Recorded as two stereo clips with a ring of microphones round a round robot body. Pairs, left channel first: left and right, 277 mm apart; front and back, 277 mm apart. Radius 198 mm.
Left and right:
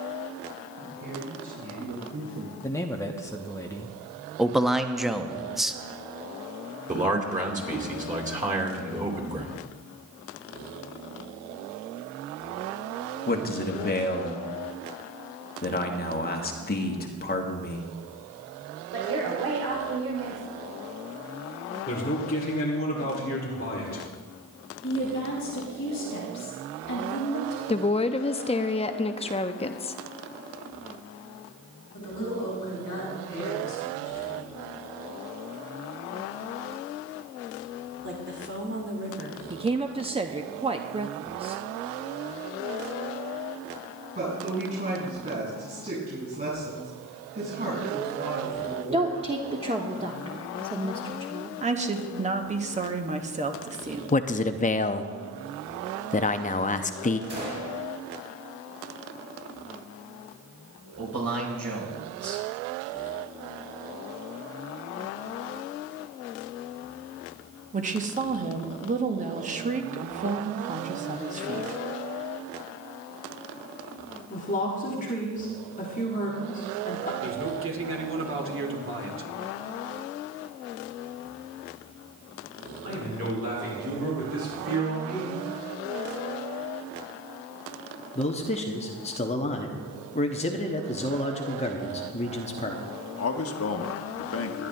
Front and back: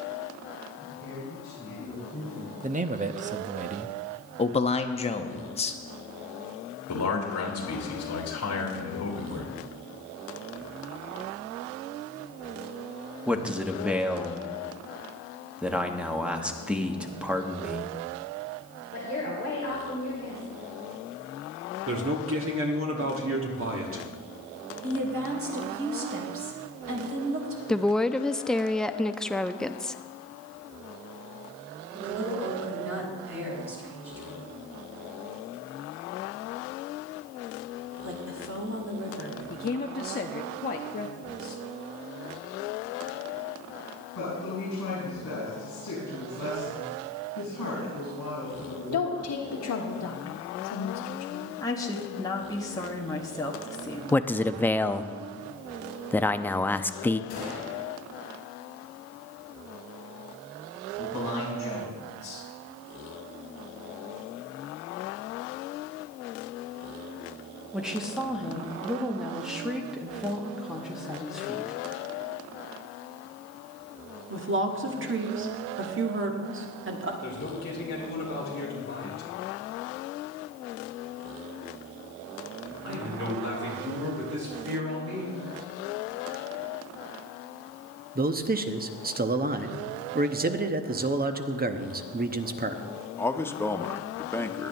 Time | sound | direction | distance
0.8 | a man speaking | 65° right | 4.5 m
2.6 | a man speaking | 155° left | 0.7 m
4.4 | a man speaking | straight ahead | 0.8 m
6.9 | a man speaking | 30° right | 3 m
13.3 | a man speaking | 95° left | 1.4 m
18.9 | a woman speaking | 65° right | 2.5 m
21.9 | a man speaking | 150° left | 1.6 m
24.8 | a woman speaking | 145° left | 4 m
27.7 | a woman speaking | 85° left | 0.5 m
31.9 | a woman speaking | 145° left | 7 m
38.0 | a woman speaking | 140° right | 2 m
39.5 | a woman speaking | 30° right | 0.7 m
44.1 | a woman speaking | 40° right | 6.5 m
48.9 | a woman speaking | 25° right | 1.3 m
51.6 | a woman speaking | 65° right | 1.0 m
54.1 | a man speaking | 75° left | 0.6 m
57.3 | a gunshot | 40° right | 5 m
61.0 | a man speaking | 70° right | 4 m
67.7 | a woman speaking | 95° right | 1.0 m
74.3 | a woman speaking | 150° left | 1.6 m
77.2 | a man speaking | 60° right | 2.5 m
82.8 | a man speaking | 145° right | 6 m
88.2 | a man speaking | 145° left | 0.9 m
93.2 | a man speaking | 80° left | 1.1 m